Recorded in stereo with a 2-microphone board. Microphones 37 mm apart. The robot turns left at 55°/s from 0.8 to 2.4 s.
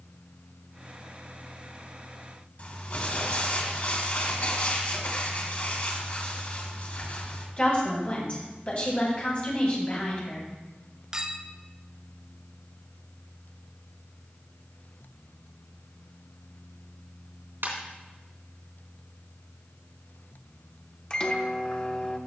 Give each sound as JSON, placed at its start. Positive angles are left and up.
{"t": 2.6, "sound": "crumpling", "side_deg": 50, "distance_m": 1.8}
{"t": 7.6, "sound": "a woman speaking", "side_deg": 35, "distance_m": 3.5}
{"t": 11.1, "sound": "a clink", "side_deg": -20, "distance_m": 0.6}
{"t": 17.6, "sound": "a ringtone", "side_deg": -85, "distance_m": 3.0}
{"t": 21.1, "sound": "a microwave", "side_deg": 30, "distance_m": 0.7}